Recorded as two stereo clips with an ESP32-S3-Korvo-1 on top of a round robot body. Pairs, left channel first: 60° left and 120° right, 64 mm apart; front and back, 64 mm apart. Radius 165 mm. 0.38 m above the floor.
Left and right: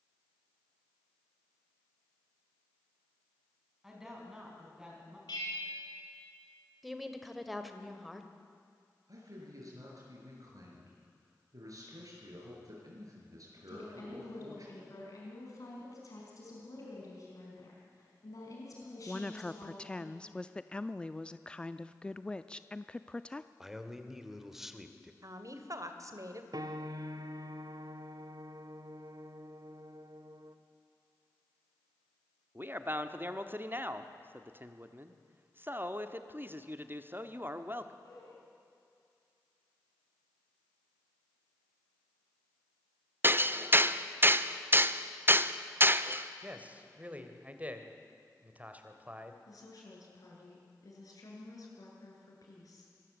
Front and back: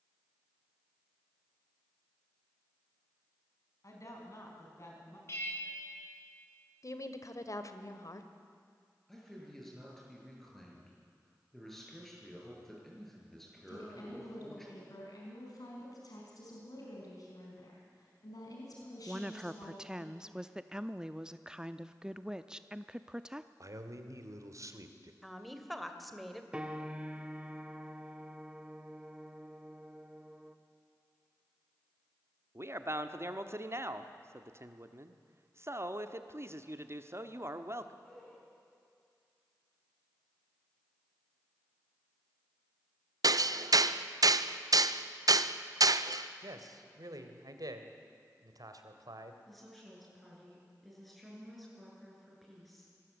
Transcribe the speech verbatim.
Do you mean to cut it out from your heart? Dig any little paper and you will find that the text is obliterated here and there, and that in its place One should of her just follow. pretends was that Emily was a kind of good witch and could protect I only need a little sleep, Dick. Tommy Fox made it. "We are bound for the Emerald City now," said the Tin Woodman. "So, if it pleases you to do so, you are welcome." Yes, really, I did, Natasha replied. The Socialist Party is a strenuous worker for peace.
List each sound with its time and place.
3.8 s a woman speaking: 40° right, 5.5 m; by 5.2 s 45° right, 6 m
5.3 s a bell: 50° left, 5.5 m
6.8 s a woman speaking: 30° right, 1.9 m
9.1 s a man speaking: 85° right, 7.5 m
13.7 s a woman speaking: 25° left, 5 m
19.1 s a woman speaking: 115° left, 0.8 m
23.6 s a man speaking: 155° left, 2 m
25.2 s a woman speaking: 90° right, 2 m
26.5 s a piano: 105° right, 1.2 m
32.5 s a man speaking: 165° right, 1.5 m
38.0 s a man speaking: 80° left, 7.5 m
43.2 s hammering: 175° right, 0.9 m
46.4 s a man speaking: 175° left, 2.5 m
49.5 s a woman speaking: 90° left, 7 m